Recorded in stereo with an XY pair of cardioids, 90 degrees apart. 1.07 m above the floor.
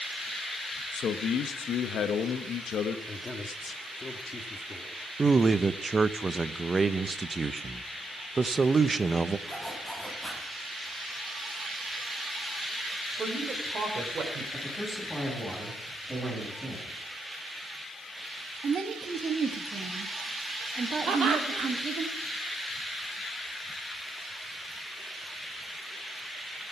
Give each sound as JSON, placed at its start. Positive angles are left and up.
{"t": 0.9, "sound": "a man speaking", "azimuth_deg": 70, "distance_m": 1.0}
{"t": 3.1, "sound": "a man speaking", "azimuth_deg": 30, "distance_m": 1.8}
{"t": 5.2, "sound": "a man speaking", "azimuth_deg": -30, "distance_m": 0.7}
{"t": 9.5, "sound": "a zipper", "azimuth_deg": 0, "distance_m": 8.5}
{"t": 13.2, "sound": "a man speaking", "azimuth_deg": -55, "distance_m": 3.0}
{"t": 14.5, "sound": "a man speaking", "azimuth_deg": 0, "distance_m": 9.0}
{"t": 18.6, "sound": "a woman speaking", "azimuth_deg": -55, "distance_m": 1.9}
{"t": 21.1, "sound": "laughter", "azimuth_deg": -65, "distance_m": 2.5}